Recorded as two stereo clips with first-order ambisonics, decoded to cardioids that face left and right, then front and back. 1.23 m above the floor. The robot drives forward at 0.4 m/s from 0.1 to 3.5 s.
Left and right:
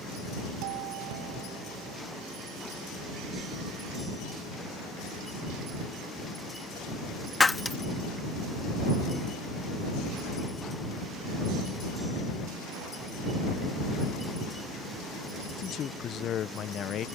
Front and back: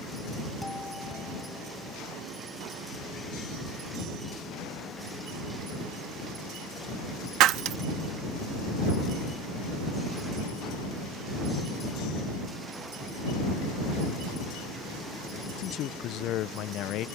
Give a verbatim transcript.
To preserve my narration.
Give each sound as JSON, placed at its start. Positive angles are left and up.
{"t": 0.6, "sound": "a doorbell", "azimuth_deg": -85}
{"t": 7.4, "sound": "breaking glass", "azimuth_deg": 170}
{"t": 15.6, "sound": "a man speaking", "azimuth_deg": 35}